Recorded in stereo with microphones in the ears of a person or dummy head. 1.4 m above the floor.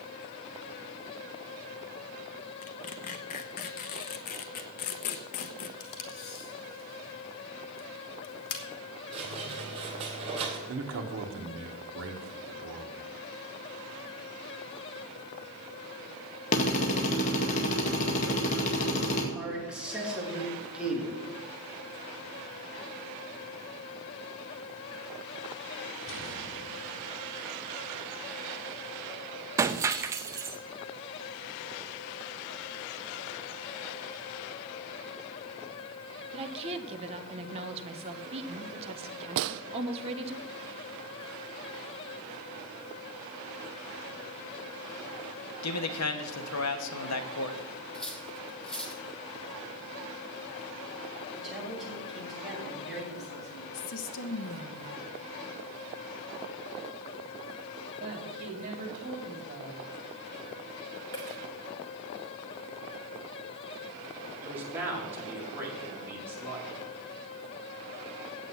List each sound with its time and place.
2.6 s tearing paper: 40° left (ahead or behind), 0.7 m
5.8 s tape being pulled: 60° left (ahead or behind), 1.2 m
9.1 s a squeak: 35° right (ahead or behind), 2.5 m
10.7 s a man speaking: 75° right (ahead or behind), 1.4 m
16.5 s a drill: 40° left (ahead or behind), 1.8 m
19.4 s a man speaking: 5° right (ahead or behind), 3 m
26.1 s an explosion: 75° left (ahead or behind), 2.5 m
29.6 s breaking glass: 20° right (ahead or behind), 0.7 m
36.3 s a woman speaking: 35° right (ahead or behind), 1.1 m
39.4 s a gunshot: 70° right (ahead or behind), 0.5 m
45.6 s a man speaking: 80° left, 1.0 m
47.9 s cutlery clinking: centre (ahead or behind), 1.1 m
51.3 s a woman speaking: 5° right (ahead or behind), 6.5 m
53.7 s a woman speaking: 70° left (ahead or behind), 1.1 m
58.0 s a woman speaking: 50° right (ahead or behind), 3.5 m
61.1 s a dropped coin: 15° left (ahead or behind), 0.8 m
64.4 s a man speaking: 15° right (ahead or behind), 4 m